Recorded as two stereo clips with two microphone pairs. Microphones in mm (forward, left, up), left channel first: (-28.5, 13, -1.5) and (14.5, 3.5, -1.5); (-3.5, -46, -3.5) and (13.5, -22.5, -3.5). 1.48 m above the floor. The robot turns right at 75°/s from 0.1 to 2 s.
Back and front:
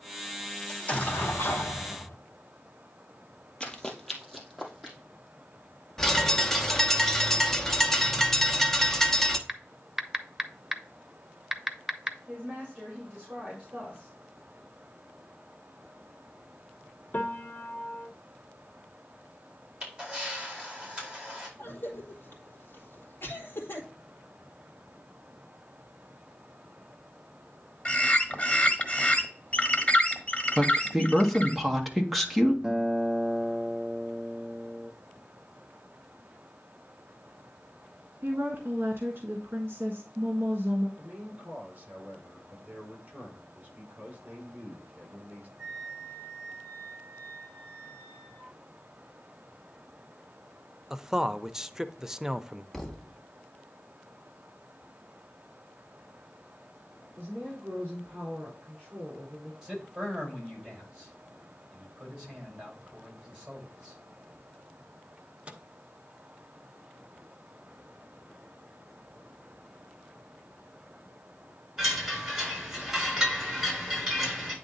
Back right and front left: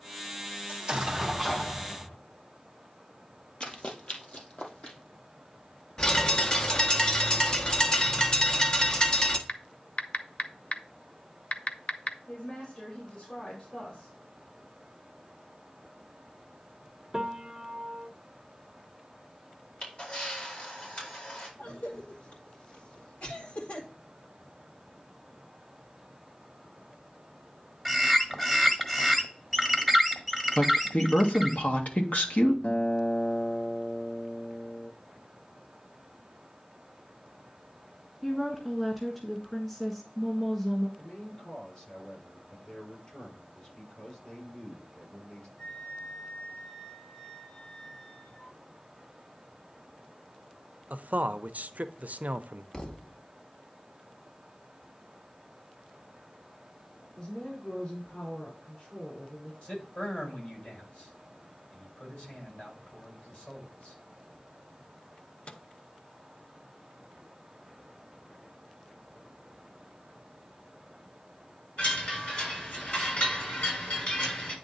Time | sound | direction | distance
0.7 | an explosion | 100° left | 1.6 m
3.6 | running footsteps | 135° right | 1.8 m
6.0 | a bird | 120° right | 1.0 m
9.5 | typing on a keyboard | 95° right | 0.7 m
12.3 | a woman speaking | 75° right | 3 m
17.1 | a piano | 120° left | 0.9 m
19.8 | a camera shutter | 80° right | 4.5 m
21.6 | a cough | 155° right | 2 m
27.9 | a bird | 155° left | 1.4 m
30.6 | a woman speaking | 105° right | 1.8 m
32.6 | a guitar | 90° right | 0.9 m
38.2 | a woman speaking | 40° right | 1.5 m
41.0 | a man speaking | 65° right | 6 m
45.6 | a flute | 70° right | 4.5 m
50.9 | a man speaking | 65° left | 0.6 m
52.7 | a thud | 115° right | 1.2 m
57.2 | a woman speaking | 65° right | 4 m
59.6 | a man speaking | 80° right | 6 m
65.2 | a microwave | 75° right | 0.8 m
71.8 | a chime | 95° right | 6 m